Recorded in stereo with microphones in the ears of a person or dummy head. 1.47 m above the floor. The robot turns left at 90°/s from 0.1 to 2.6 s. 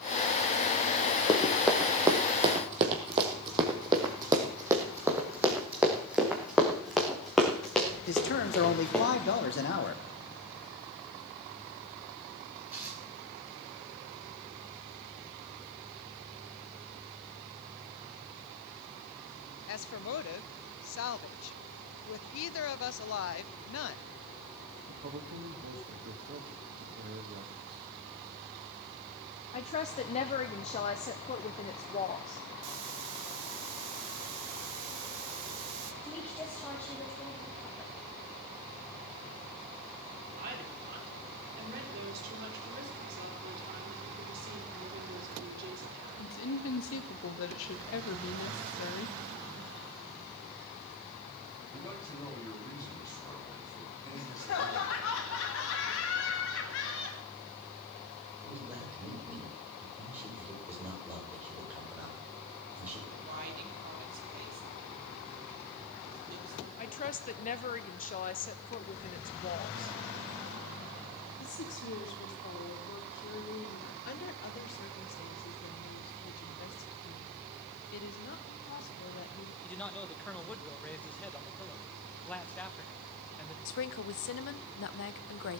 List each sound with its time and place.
1.3 s running footsteps: 25° left (ahead or behind), 2.5 m; by 9.1 s 10° left (ahead or behind), 4.5 m
8.1 s a man speaking: 60° left (ahead or behind), 1.4 m
12.7 s tearing paper: 5° right (ahead or behind), 6 m
19.7 s a woman speaking: 80° left, 0.5 m
24.9 s a man speaking: 55° right (ahead or behind), 1.9 m
29.5 s a woman speaking: 35° left (ahead or behind), 0.7 m
32.6 s a hiss: 75° right (ahead or behind), 2 m
36.0 s a woman speaking: 15° left (ahead or behind), 2.5 m
40.4 s a woman speaking: 50° right (ahead or behind), 5 m
46.2 s a woman speaking: 75° left (ahead or behind), 1.5 m
51.7 s a man speaking: 20° left (ahead or behind), 8 m
54.1 s laughter: 70° left (ahead or behind), 2 m
58.4 s a man speaking: 5° right (ahead or behind), 7.5 m
63.1 s a woman speaking: 50° right (ahead or behind), 4 m
66.8 s a woman speaking: 40° left (ahead or behind), 0.8 m
71.4 s a woman speaking: 60° left (ahead or behind), 3 m
74.0 s a woman speaking: 55° left (ahead or behind), 1.5 m
79.6 s a man speaking: 5° left (ahead or behind), 1.1 m
83.7 s a woman speaking: 60° left (ahead or behind), 0.7 m